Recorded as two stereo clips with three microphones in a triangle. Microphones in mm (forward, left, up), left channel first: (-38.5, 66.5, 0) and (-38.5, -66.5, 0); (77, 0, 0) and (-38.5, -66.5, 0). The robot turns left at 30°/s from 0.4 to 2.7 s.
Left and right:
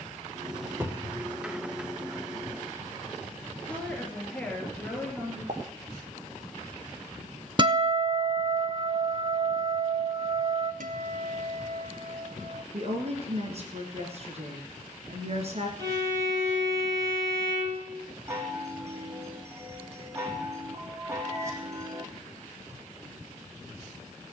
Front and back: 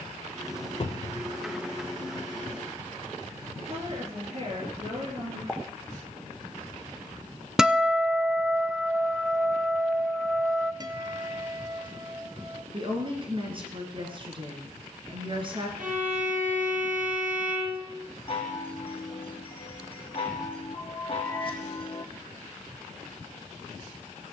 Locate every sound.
0.8 s a cupboard door: 15° right, 1.7 m; by 1.3 s 30° right, 1.7 m
3.6 s a woman speaking: 170° left, 3 m
5.5 s a pop: 60° right, 1.9 m
7.6 s a guitar: 70° right, 0.7 m
10.8 s a guitar: 90° right, 0.7 m
12.7 s a woman speaking: 110° right, 2.5 m
15.8 s a violin: 150° right, 4.5 m
18.3 s a chime: 20° right, 2.5 m